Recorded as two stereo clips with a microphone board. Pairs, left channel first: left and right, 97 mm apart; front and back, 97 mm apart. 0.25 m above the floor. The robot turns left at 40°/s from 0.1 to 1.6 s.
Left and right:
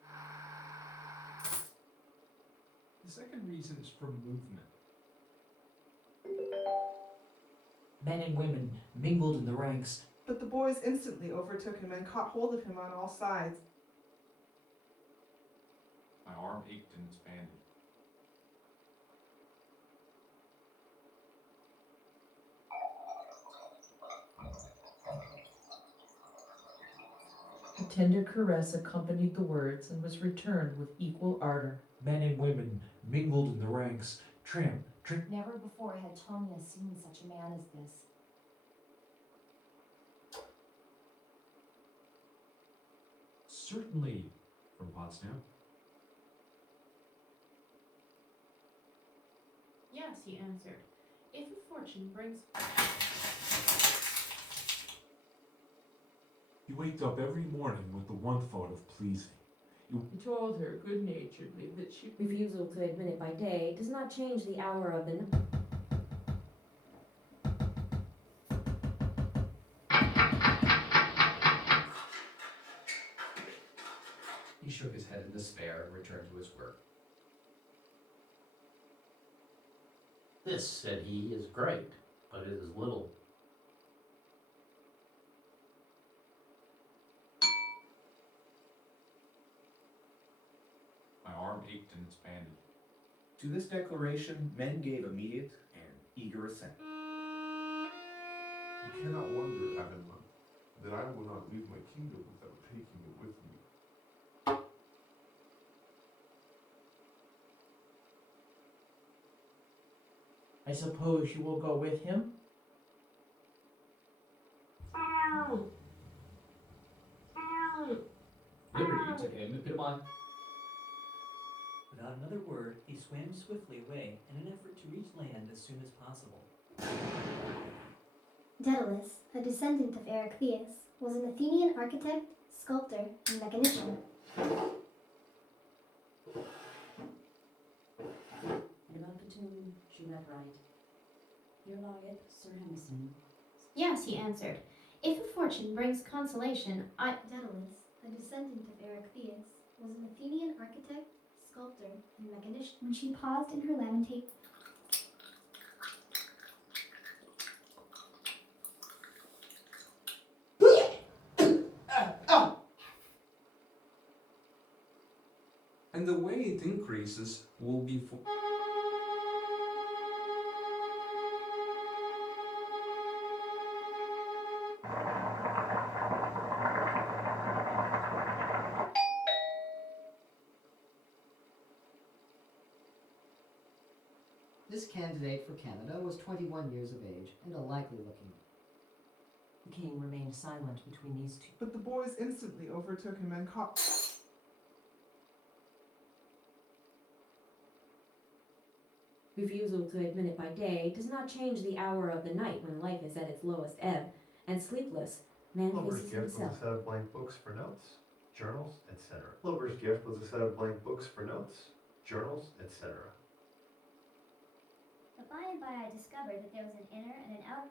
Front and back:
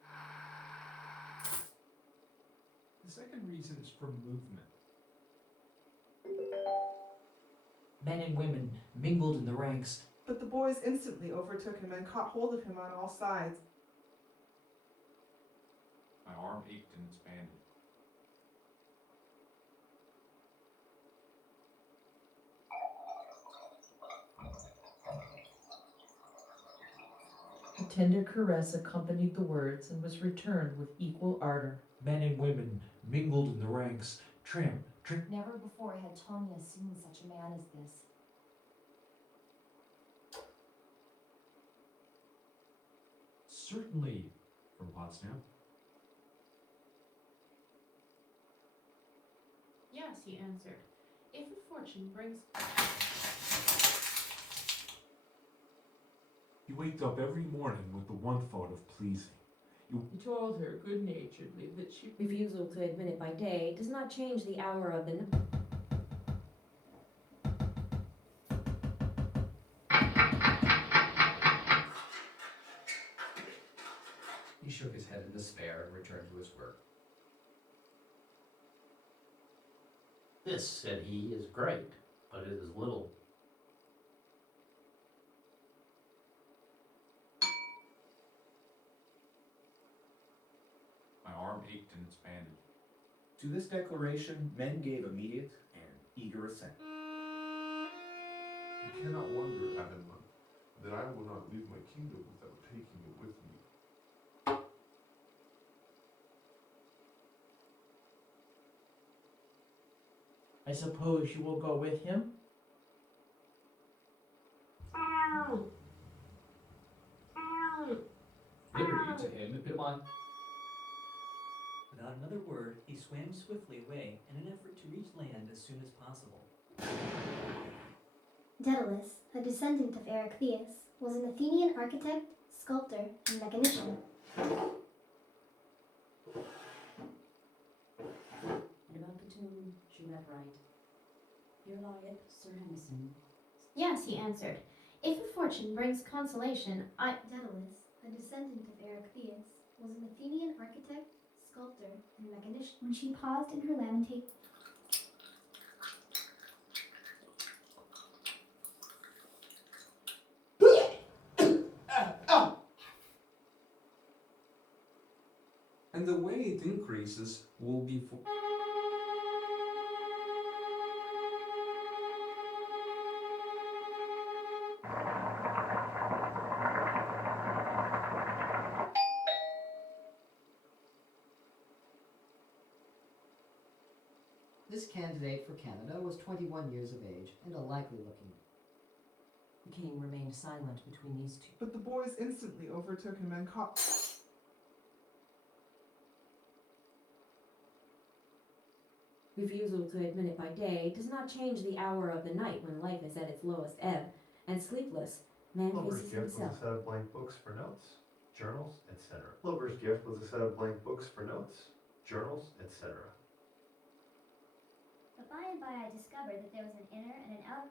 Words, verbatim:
The second reason is for movement. Men and women mingled in the ranks. But the boys instantly overtook him and caught hold of him on all sides. My arm ached and expanded. A tender caress accompanied the words and was returned with equal ardor. Men and women mingled in the ranks. Tramp, tramp. Never before had Tonya seen such a man as this. Certainly from Potsdam. Yes, he answered. If a fortune brings... He waked up every morning with the one thought of pleasing. You he told her good-naturedly that she... Refusal to admit it by day does not change the hour of the... He shook his head in despair and returned to his work. This, said he, is great, but it is little. My arm ached and expanded. To this declaration, men gave immediate and eager assent. You cannot wonder, Agamemnon, that I will not leave my kingdom without taking it with me. I suppose you will go with him? Liberty to him, epitomize. Without another word, he swam swiftly away in an effort to reach land as soon as possible. Daedalus, a descendant of Heraclius, was an Athenian architect, sculptor, and mechanician. And about the tomb, she read right. Here lieth Sir Hennison. Yes, he answered. If a fortune brings consolation, I... Daedalus, a descendant of Heraclius, was an Athenian architect, sculptor, and mechanician. When she paused in her lamentation... And the way it increases will be for... This candidate for Canada was twenty-one years of age and a likely looking. The king remained silent between these two. But the boys instantly overtook him and caught... Refusal to admit it by day does not change the hour of the night when life is at its lowest ebb, and sleepless, man Lover's gift himself. was a set of blank books for notes, journals, et cetera. Lover's gift was a set of blank books for notes, journals, et cetera. But by and by I discovered that there was an inner and an outer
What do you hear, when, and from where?
1.4 s a dropped coin: 10° left, 0.8 m; by 1.8 s 5° left, 0.8 m
3.0 s a man speaking: 10° right, 1.2 m
6.2 s a ringtone: 5° left, 0.6 m
8.0 s a man speaking: 115° right, 1.1 m
10.3 s a woman speaking: 155° left, 1.4 m
16.2 s a man speaking: 150° left, 0.9 m
22.7 s a running tap: 65° right, 1.1 m
27.8 s a woman speaking: 50° left, 0.9 m
32.0 s a man speaking: 95° right, 1.0 m
35.2 s a woman speaking: 80° left, 1.4 m
40.3 s a splash: 60° left, 2.0 m
43.5 s a man speaking: 15° left, 1.4 m
49.9 s a woman speaking: 65° right, 1.0 m
52.5 s crumpling: 85° left, 1.3 m
56.7 s a man speaking: 120° right, 1.5 m
60.1 s a woman speaking: 50° left, 1.2 m
62.2 s a woman speaking: 85° right, 1.2 m
65.3 s tapping: 95° left, 1.2 m
69.9 s ticking: 125° left, 1.0 m
71.8 s scissors: 40° left, 1.3 m
74.6 s a man speaking: 15° right, 1.8 m
80.5 s a man speaking: 125° right, 1.2 m
87.4 s a bell: 130° left, 0.7 m
91.2 s a man speaking: 150° left, 1.1 m
93.4 s a man speaking: 35° left, 1.0 m
96.8 s a violin: 165° right, 0.8 m
98.8 s a man speaking: 115° right, 1.4 m
104.5 s a thud: 55° left, 0.9 m
110.7 s a woman speaking: 50° right, 1.2 m
114.8 s a cat meowing: 65° left, 1.5 m
118.7 s a man speaking: 5° right, 1.1 m
120.0 s a flute: 135° right, 0.7 m
121.9 s a man speaking: 105° right, 1.2 m
126.7 s an explosion: 115° right, 0.7 m
128.6 s a woman speaking: 45° left, 1.2 m
133.3 s a drawer: 65° left, 1.5 m
138.9 s a woman speaking: 135° right, 1.5 m
143.8 s a woman speaking: 10° left, 1.1 m
147.2 s a woman speaking: 10° right, 1.7 m
152.8 s a woman speaking: 125° left, 1.1 m
154.3 s chewing: 160° left, 0.6 m
160.6 s a shout: 70° left, 1.3 m
162.8 s whispering: 80° right, 1.1 m
165.9 s a man speaking: 175° left, 1.6 m
168.2 s a violin: 115° left, 0.6 m
174.8 s boiling: 120° right, 1.4 m
178.9 s a doorbell: 155° left, 1.6 m
184.7 s a man speaking: 175° right, 1.8 m
189.7 s a woman speaking: 10° left, 1.8 m
191.6 s a woman speaking: 155° left, 0.9 m
193.8 s breaking glass: 50° left, 1.2 m
199.4 s a woman speaking: 5° right, 1.7 m
205.7 s a man speaking: 15° left, 1.4 m
209.4 s a man speaking: 5° right, 1.8 m
215.2 s a woman speaking: 140° right, 1.0 m